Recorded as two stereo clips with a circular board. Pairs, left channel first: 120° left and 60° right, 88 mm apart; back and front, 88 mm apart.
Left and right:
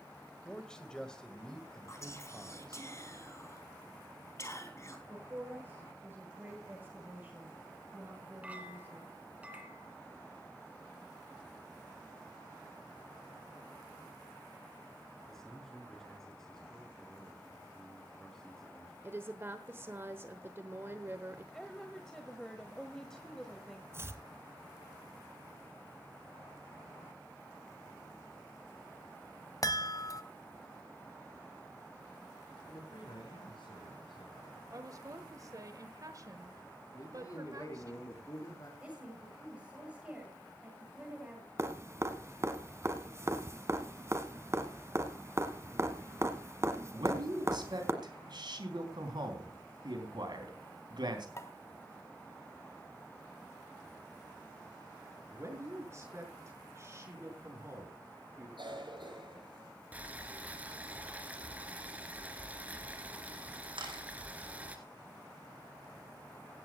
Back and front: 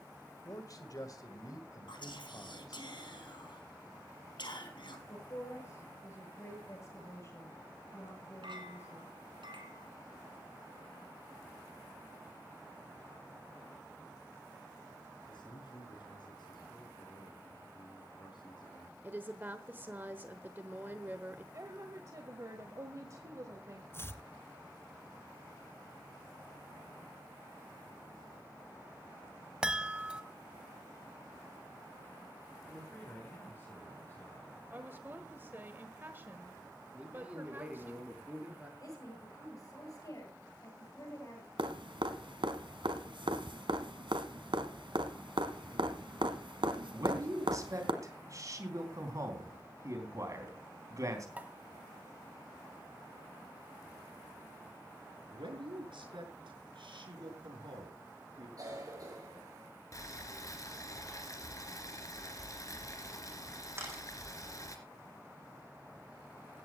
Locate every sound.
0.5 s a man speaking: 160° right, 2 m
1.9 s whispering: 170° left, 3.5 m
5.1 s a woman speaking: 125° right, 9 m
8.4 s a clink: 10° left, 2.5 m
15.3 s a man speaking: 155° right, 5.5 m
19.0 s a woman speaking: 40° right, 0.9 m
21.5 s a woman speaking: 40° left, 1.4 m
23.9 s chopping: 120° right, 0.9 m
29.6 s a chime: 80° left, 1.0 m
32.6 s a man speaking: 120° left, 5.5 m
34.7 s a woman speaking: 55° right, 1.1 m
36.9 s a man speaking: 75° left, 6 m
38.8 s a woman speaking: 135° right, 8.5 m
41.6 s dripping: 5° right, 1.5 m
46.9 s a man speaking: 45° right, 3.5 m
51.4 s a pop: 70° left, 0.8 m
55.3 s a man speaking: 5° right, 5.5 m
58.6 s a cough: 45° right, 7.5 m
59.9 s boiling: 130° right, 2.5 m
63.8 s a camera shutter: 55° right, 3.5 m